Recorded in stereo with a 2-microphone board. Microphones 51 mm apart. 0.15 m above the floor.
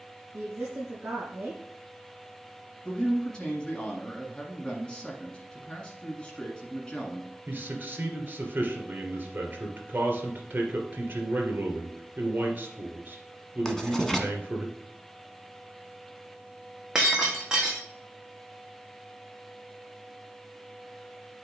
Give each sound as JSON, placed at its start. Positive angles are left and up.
{"t": 0.3, "sound": "a woman speaking", "side_deg": -55, "distance_m": 4.5}
{"t": 2.9, "sound": "a man speaking", "side_deg": 15, "distance_m": 1.4}
{"t": 7.5, "sound": "a man speaking", "side_deg": -40, "distance_m": 2.0}
{"t": 13.7, "sound": "writing", "side_deg": 10, "distance_m": 1.0}
{"t": 16.9, "sound": "breaking glass", "side_deg": -15, "distance_m": 1.5}